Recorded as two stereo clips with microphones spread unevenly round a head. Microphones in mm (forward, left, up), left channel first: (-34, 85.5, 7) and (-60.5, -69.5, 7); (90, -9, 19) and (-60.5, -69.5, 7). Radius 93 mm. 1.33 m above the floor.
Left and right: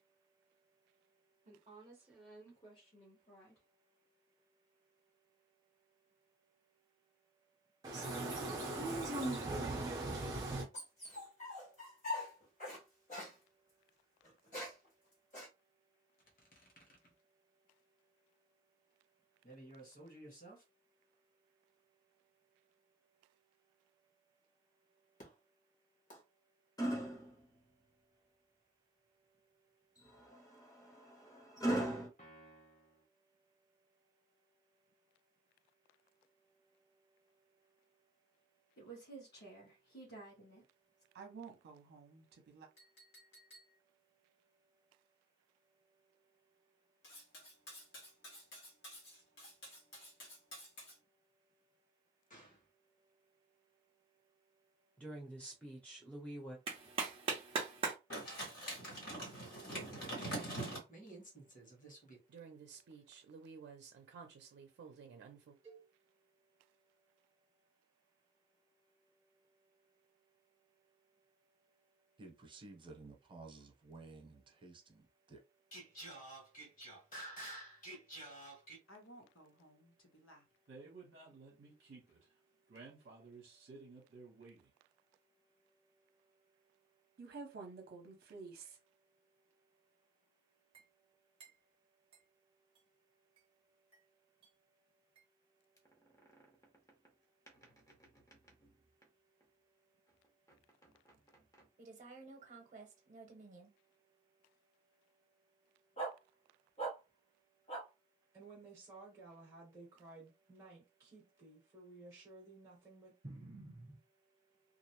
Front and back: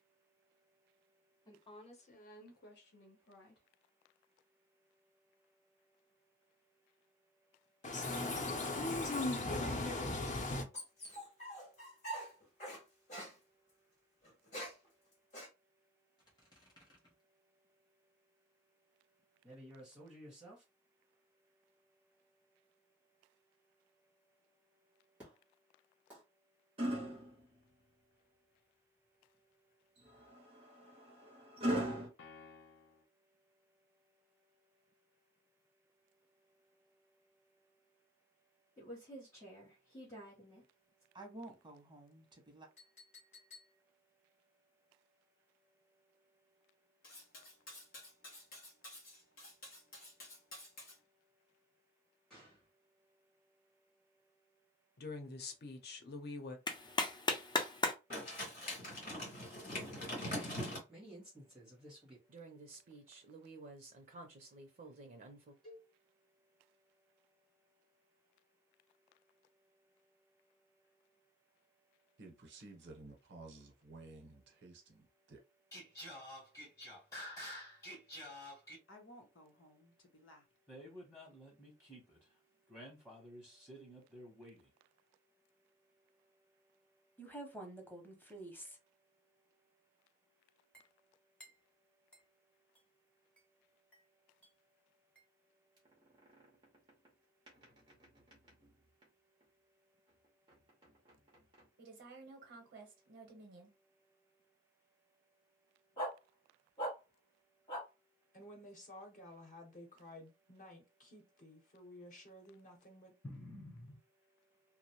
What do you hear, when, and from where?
1.4 s a woman speaking: 45° right, 0.9 m; by 3.7 s 50° left, 1.2 m
7.8 s a bird: 25° right, 0.6 m
10.7 s a dog barking: 50° left, 1.2 m
16.2 s a squeak: 85° left, 0.7 m
19.4 s a man speaking: 115° left, 1.5 m
25.2 s an explosion: 115° left, 1.1 m
26.8 s hammering: 145° left, 0.8 m
32.2 s a piano: 25° left, 0.6 m
38.8 s a woman speaking: 100° left, 1.0 m
41.1 s a woman speaking: 100° right, 0.7 m
42.8 s a clink: 70° left, 1.2 m
47.0 s cutlery clinking: 60° left, 1.2 m
52.3 s a gunshot: 105° left, 1.3 m
55.0 s a woman speaking: 5° right, 0.7 m
56.7 s a clap: 40° right, 0.5 m
58.1 s crumpling: 55° left, 1.8 m
60.9 s a man speaking: 115° left, 1.3 m
62.3 s a woman speaking: 120° right, 0.6 m
65.6 s a cowbell: 60° right, 1.0 m
72.2 s a man speaking: 160° right, 0.9 m
75.7 s singing: 90° left, 1.6 m
78.9 s a woman speaking: 55° left, 0.8 m
80.7 s a man speaking: 60° right, 0.8 m
87.2 s a woman speaking: 60° right, 0.7 m
90.7 s a clink: 55° right, 0.8 m
95.8 s a squeak: 140° left, 0.8 m
101.8 s a woman speaking: 145° right, 0.8 m
106.0 s a dog barking: 60° left, 0.8 m
108.3 s a woman speaking: 20° right, 0.8 m
113.2 s an explosion: 45° right, 1.5 m